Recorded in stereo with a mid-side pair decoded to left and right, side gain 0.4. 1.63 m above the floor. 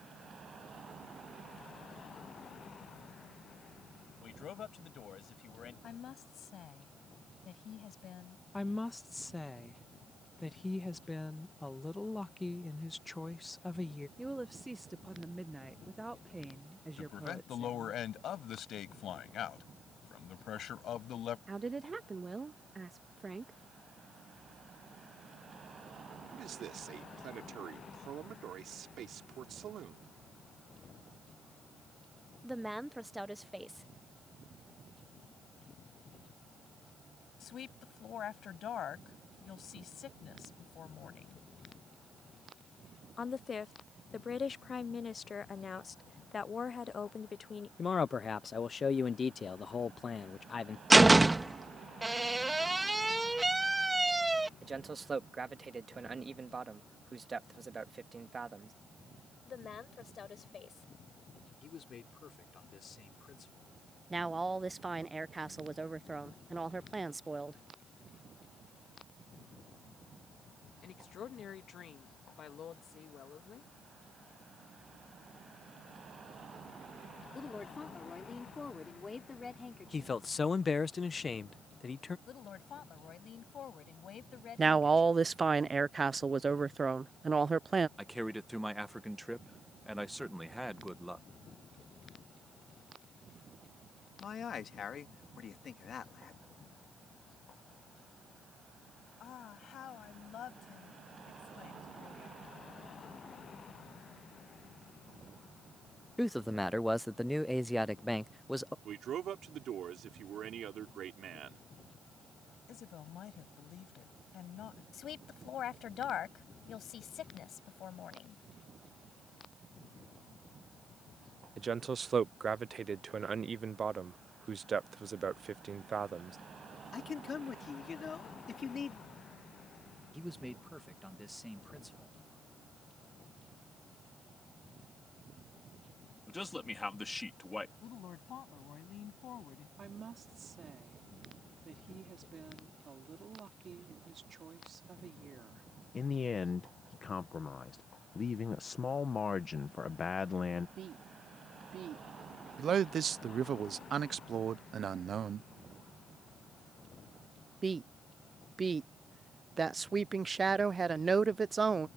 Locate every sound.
4.2 s a man speaking: 70° left; by 5.7 s 60° left
5.8 s a woman speaking: 65° left
8.5 s a woman speaking: 20° left
14.2 s a woman speaking: 15° right
17.0 s a man speaking: 70° left
21.5 s a woman speaking: 30° right
26.3 s a man speaking: 70° right
32.4 s a woman speaking: 5° right
37.4 s a woman speaking: 65° left
43.2 s a woman speaking: 45° left
47.8 s a man speaking: 45° left
50.9 s a door slam: 15° right
54.6 s a man speaking: 35° right
59.5 s a woman speaking: 55° left
61.6 s a man speaking: 55° left
64.1 s a woman speaking: 25° right
70.8 s a woman speaking: 65° left
77.3 s a woman speaking: 35° left
79.9 s a man speaking: 40° left
82.3 s a woman speaking: 60° left
84.6 s a woman speaking: 35° right
88.0 s a man speaking: 5° right
94.2 s a man speaking: 60° left
99.2 s a woman speaking: 70° left
106.2 s a man speaking: 5° left
108.8 s a man speaking: 70° right
112.7 s a woman speaking: 70° left
114.9 s a woman speaking: 70° left
121.6 s a man speaking: 45° right
126.9 s a man speaking: 50° left
130.1 s a man speaking: straight ahead
136.3 s a man speaking: 20° left
137.8 s a woman speaking: 70° left
139.8 s a woman speaking: 50° right
145.9 s a man speaking: 45° left
150.8 s a woman speaking: 70° right
152.6 s a man speaking: 55° right
157.6 s a woman speaking: 35° right